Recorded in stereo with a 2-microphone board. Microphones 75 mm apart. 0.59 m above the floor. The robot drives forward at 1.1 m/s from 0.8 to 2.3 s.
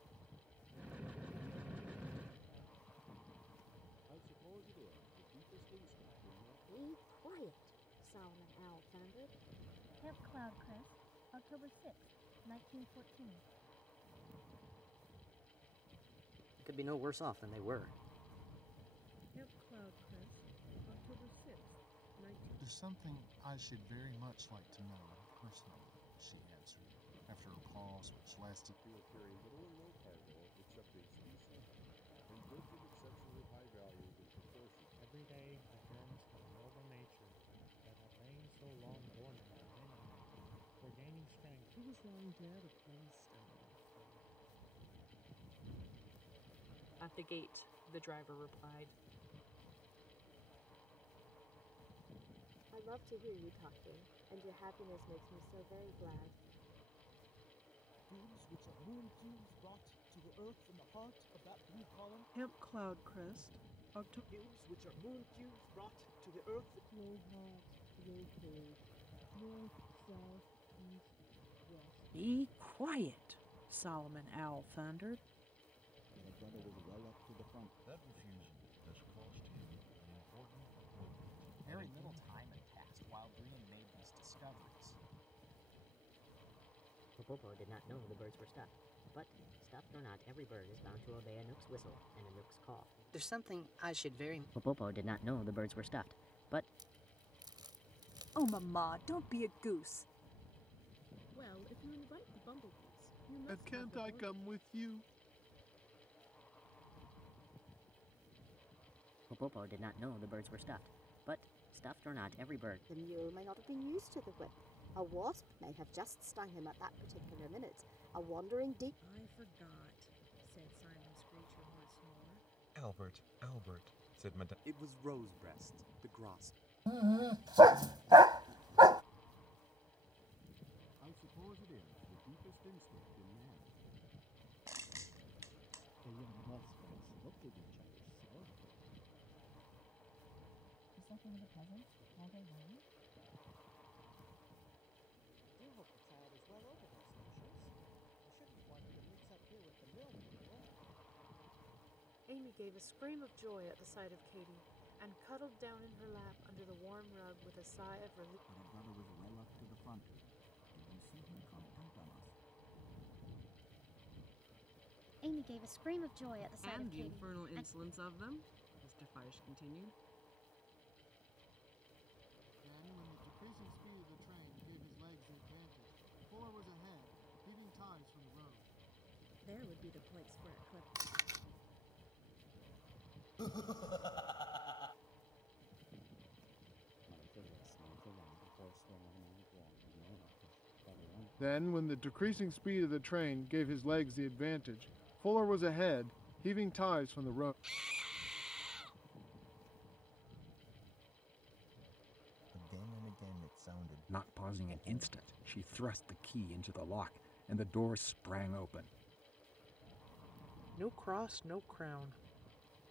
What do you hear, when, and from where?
4.1 s a man speaking: 10° right (ahead or behind)
6.7 s a woman speaking: 65° left (ahead or behind)
10.0 s a woman speaking: 20° right (ahead or behind)
16.6 s a man speaking: 50° right (ahead or behind)
19.3 s a woman speaking: 20° right (ahead or behind)
22.6 s a man speaking: 65° right (ahead or behind)
28.8 s a man speaking: 40° left (ahead or behind)
35.0 s a man speaking: 15° right (ahead or behind)
41.8 s a woman speaking: 45° right (ahead or behind)
47.0 s a woman speaking: 30° left (ahead or behind)
52.7 s a woman speaking: 55° right (ahead or behind)
58.1 s a man speaking: 65° left (ahead or behind)
62.4 s a woman speaking: 15° right (ahead or behind)
64.3 s a man speaking: 10° left (ahead or behind)
66.9 s a woman speaking: 85° left
72.1 s a woman speaking: 25° right (ahead or behind)
76.2 s a man speaking: 65° right (ahead or behind)
77.8 s a man speaking: 20° right (ahead or behind)
81.7 s a man speaking: 50° right (ahead or behind)
87.2 s a man speaking: 15° left (ahead or behind)
93.1 s a man speaking: 10° right (ahead or behind)
94.5 s a man speaking: 15° left (ahead or behind)
96.8 s a crack: 70° right (ahead or behind)
98.3 s a woman speaking: 40° left (ahead or behind)
101.3 s a woman speaking: 60° left (ahead or behind)
103.5 s a man speaking: 10° left (ahead or behind)
109.3 s a man speaking: 30° right (ahead or behind)
112.9 s a woman speaking: 45° right (ahead or behind)
119.0 s a woman speaking: 5° left (ahead or behind)
122.8 s a man speaking: 10° right (ahead or behind)
124.7 s a man speaking: 45° right (ahead or behind)
126.9 s a dog barking: 75° right (ahead or behind)
131.0 s a man speaking: 30° right (ahead or behind)
134.7 s crushing: 45° right (ahead or behind)
136.0 s a woman speaking: 15° left (ahead or behind)
141.0 s a woman speaking: 80° left
145.4 s a man speaking: 40° left (ahead or behind)
152.3 s a woman speaking: 40° right (ahead or behind)
158.5 s a man speaking: 30° left (ahead or behind)
165.2 s a woman speaking: 10° right (ahead or behind)
166.6 s a woman speaking: 15° right (ahead or behind)
172.6 s a man speaking: 80° right
179.5 s a woman speaking: 35° right (ahead or behind)
180.9 s chewing: 55° right (ahead or behind)
183.4 s laughter: 75° left (ahead or behind)
187.1 s a man speaking: 50° left (ahead or behind)
191.4 s a man speaking: 20° left (ahead or behind)
197.6 s a scream: 10° right (ahead or behind)
202.5 s a man speaking: 60° right (ahead or behind)
204.1 s a man speaking: 25° left (ahead or behind)
210.8 s a woman speaking: 15° right (ahead or behind)